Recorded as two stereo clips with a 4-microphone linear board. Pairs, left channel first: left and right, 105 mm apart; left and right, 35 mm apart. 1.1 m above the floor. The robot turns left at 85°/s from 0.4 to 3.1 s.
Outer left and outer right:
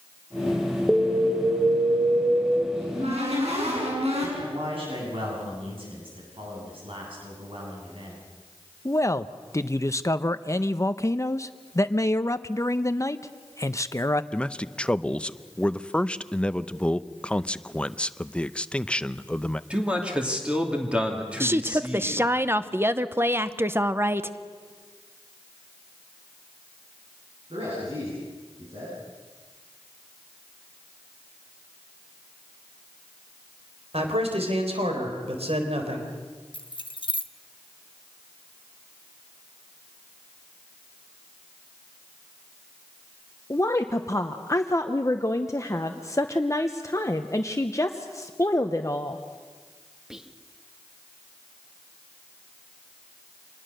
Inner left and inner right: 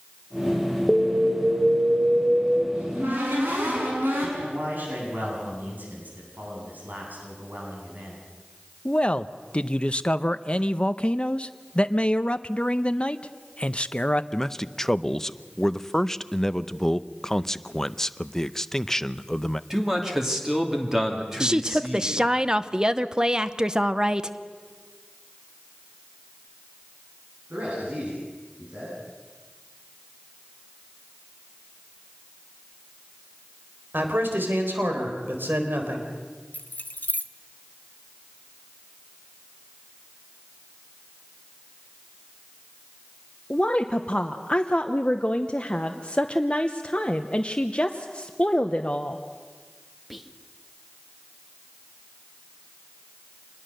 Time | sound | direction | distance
0.9 | an alarm | 15° right | 1.1 m
2.8 | a cupboard door | 65° right (ahead or behind) | 7.5 m
4.4 | a man speaking | 60° right (ahead or behind) | 9 m
8.8 | a man speaking | 30° left (ahead or behind) | 0.6 m
14.3 | a man speaking | 10° left (ahead or behind) | 0.6 m
19.7 | a man speaking | 10° right (ahead or behind) | 2.5 m
21.4 | a woman speaking | 25° right (ahead or behind) | 0.8 m
27.5 | a man speaking | 65° right (ahead or behind) | 9.5 m
33.9 | a man speaking | 80° right | 4 m
36.5 | keys jangling | 55° left (ahead or behind) | 0.8 m
43.5 | a woman speaking | 30° left (ahead or behind) | 0.8 m
50.1 | whispering | 5° right (ahead or behind) | 1.4 m